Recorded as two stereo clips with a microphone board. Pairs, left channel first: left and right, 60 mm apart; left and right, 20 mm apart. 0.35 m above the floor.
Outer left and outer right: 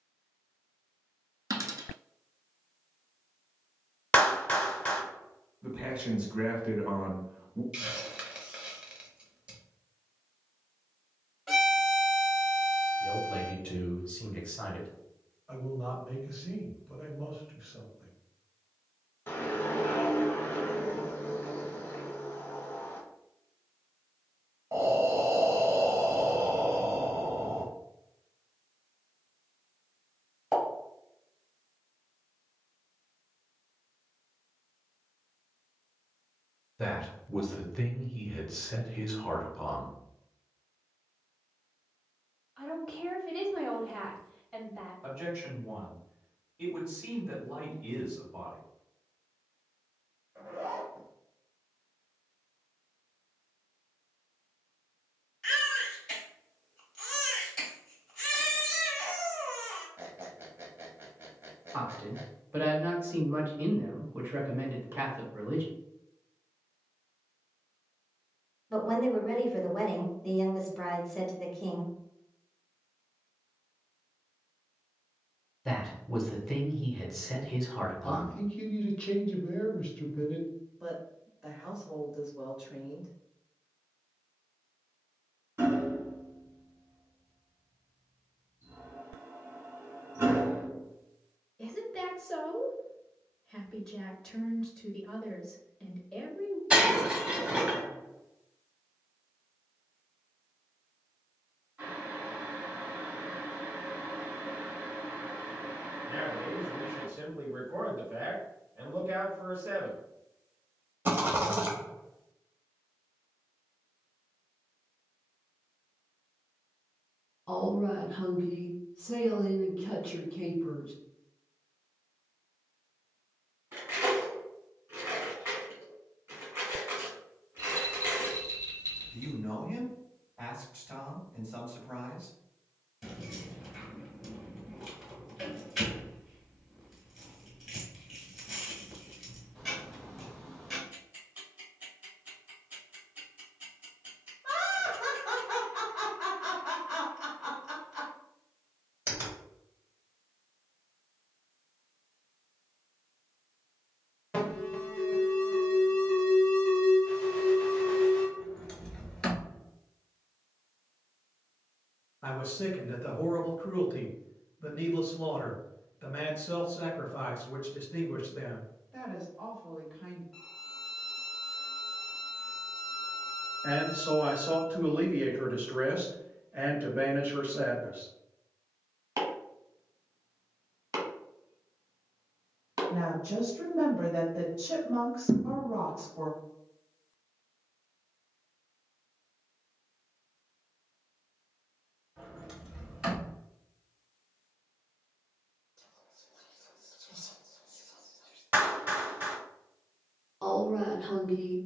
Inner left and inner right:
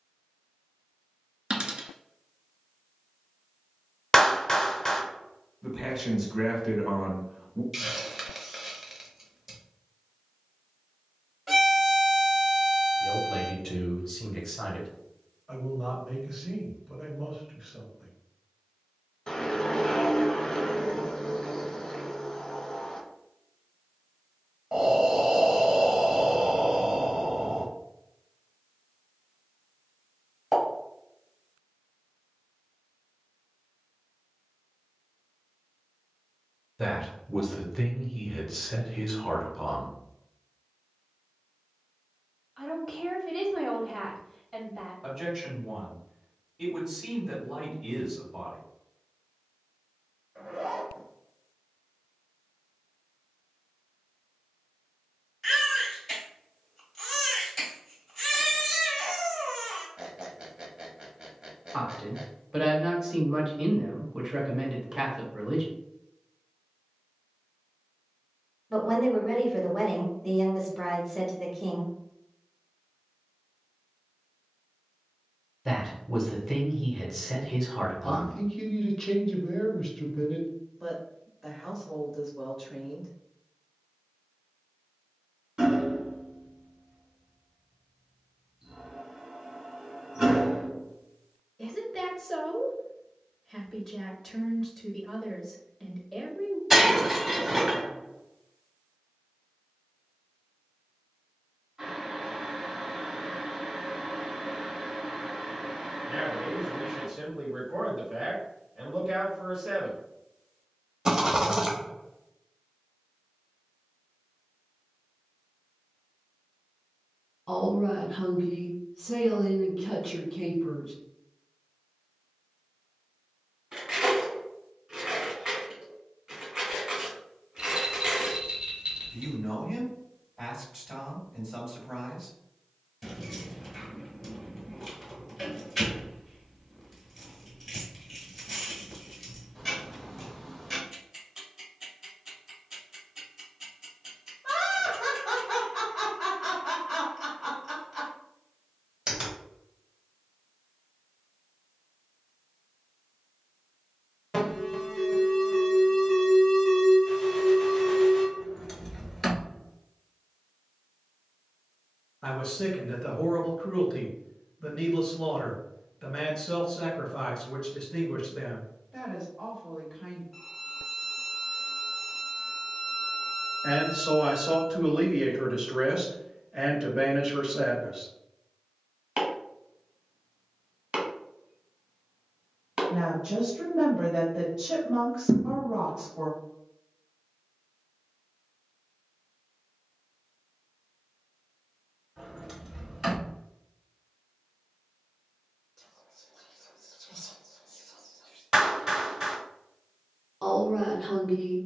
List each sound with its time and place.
1.5 s a dropped coin: 75° right (ahead or behind), 0.7 m
4.1 s a clap: 25° left (ahead or behind), 0.6 m
5.6 s a man speaking: 20° right (ahead or behind), 0.9 m
7.7 s a hiss: 20° right (ahead or behind), 0.7 m
11.5 s a violin: 5° left (ahead or behind), 0.7 m
13.0 s a man speaking: 20° left (ahead or behind), 0.9 m
15.5 s a man speaking: 5° right (ahead or behind), 1.8 m
19.3 s a whoosh: 35° left (ahead or behind), 0.8 m
24.7 s breathing: 50° right (ahead or behind), 0.9 m
30.5 s a pop: 10° right (ahead or behind), 1.7 m
36.8 s a man speaking: 5° left (ahead or behind), 0.9 m
42.6 s a woman speaking: 5° right (ahead or behind), 1.8 m
45.0 s a man speaking: 15° right (ahead or behind), 1.8 m
50.4 s a zipper: 40° right (ahead or behind), 1.0 m
55.4 s a baby crying: 10° left (ahead or behind), 1.6 m
60.0 s a squeak: 40° right (ahead or behind), 0.8 m
61.7 s a man speaking: 35° right (ahead or behind), 1.2 m
68.7 s a woman speaking: 5° left (ahead or behind), 1.1 m
75.7 s a man speaking: 5° left (ahead or behind), 1.0 m
78.0 s a man speaking: 15° left (ahead or behind), 0.9 m
80.8 s a woman speaking: 10° right (ahead or behind), 0.9 m
85.6 s hammering: 40° right (ahead or behind), 2.0 m
91.6 s a woman speaking: 10° left (ahead or behind), 1.3 m
96.7 s breaking glass: 20° right (ahead or behind), 1.0 m
101.8 s boiling: 25° right (ahead or behind), 1.7 m
106.1 s a man speaking: 35° right (ahead or behind), 1.7 m
111.0 s a rattle: 35° right (ahead or behind), 0.8 m
117.5 s a woman speaking: 10° left (ahead or behind), 1.4 m
123.7 s cutlery clinking: 45° right (ahead or behind), 1.9 m
127.6 s a rattle: 75° right (ahead or behind), 0.9 m
129.1 s a man speaking: 20° right (ahead or behind), 1.8 m
133.0 s keys jangling: 5° right (ahead or behind), 1.1 m
139.6 s ticking: centre (ahead or behind), 1.2 m
140.9 s ticking: 25° right (ahead or behind), 1.4 m
144.4 s laughter: 15° right (ahead or behind), 1.7 m
149.1 s a finger snap: 35° right (ahead or behind), 1.5 m
154.3 s an alarm: 20° left (ahead or behind), 0.9 m
158.4 s a sliding door: 15° left (ahead or behind), 1.0 m
162.2 s a man speaking: 30° left (ahead or behind), 1.3 m
168.9 s a woman speaking: 10° right (ahead or behind), 1.7 m
170.3 s a violin: 5° left (ahead or behind), 0.6 m
173.6 s a man speaking: 35° right (ahead or behind), 1.0 m
179.2 s chopping: 75° right (ahead or behind), 1.2 m
182.9 s a woman speaking: 30° right (ahead or behind), 1.1 m
185.3 s a thud: 5° right (ahead or behind), 0.9 m
192.2 s a sliding door: 10° right (ahead or behind), 1.6 m
195.8 s whispering: 10° left (ahead or behind), 0.9 m
198.5 s a clap: 35° right (ahead or behind), 1.8 m
200.4 s a woman speaking: 5° left (ahead or behind), 0.9 m